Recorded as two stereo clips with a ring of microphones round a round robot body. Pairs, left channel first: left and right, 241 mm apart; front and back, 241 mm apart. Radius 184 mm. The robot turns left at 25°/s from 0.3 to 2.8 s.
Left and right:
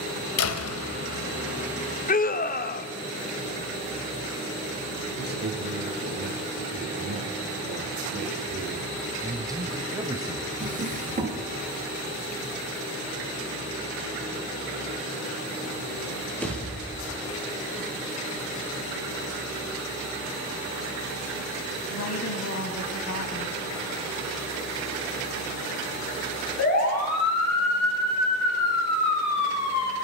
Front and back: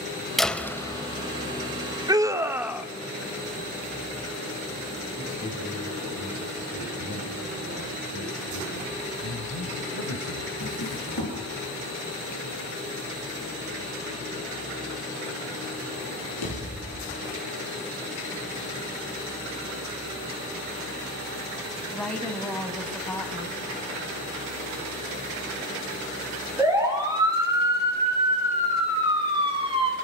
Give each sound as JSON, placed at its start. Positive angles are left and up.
{"t": 0.4, "sound": "a door slam", "azimuth_deg": 90, "distance_m": 1.6}
{"t": 2.1, "sound": "a scream", "azimuth_deg": 115, "distance_m": 1.5}
{"t": 5.2, "sound": "a man speaking", "azimuth_deg": -45, "distance_m": 9.0}
{"t": 9.2, "sound": "a man speaking", "azimuth_deg": -15, "distance_m": 2.5}
{"t": 10.6, "sound": "a drawer", "azimuth_deg": -35, "distance_m": 4.5}
{"t": 16.4, "sound": "a pop", "azimuth_deg": 5, "distance_m": 6.5}
{"t": 21.9, "sound": "a woman speaking", "azimuth_deg": 85, "distance_m": 3.5}
{"t": 26.6, "sound": "a siren", "azimuth_deg": 105, "distance_m": 8.5}